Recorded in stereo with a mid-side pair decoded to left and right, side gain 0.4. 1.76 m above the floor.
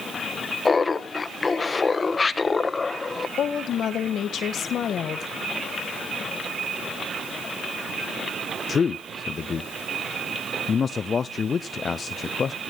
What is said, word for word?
I don't need no fire starter. Old Mother Nature smiled. True, said the Duke. You must have lost your wits to ask such a question.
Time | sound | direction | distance
0.7 | laughter | 35° left | 1.5 m
3.4 | a woman speaking | 70° left | 1.6 m
8.7 | a man speaking | 50° left | 0.6 m